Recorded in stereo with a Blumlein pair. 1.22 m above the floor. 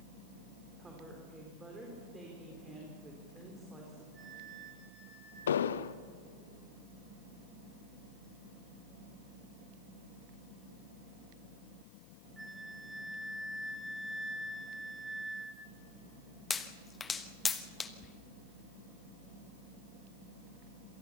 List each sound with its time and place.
0.8 s a woman speaking: 10° right, 4 m
4.1 s a flute: 25° right, 8 m
5.5 s an explosion: 65° left, 0.6 m
12.4 s a flute: 5° right, 1.6 m
16.5 s a pop: 15° left, 1.2 m
18.0 s whispering: 25° left, 2.5 m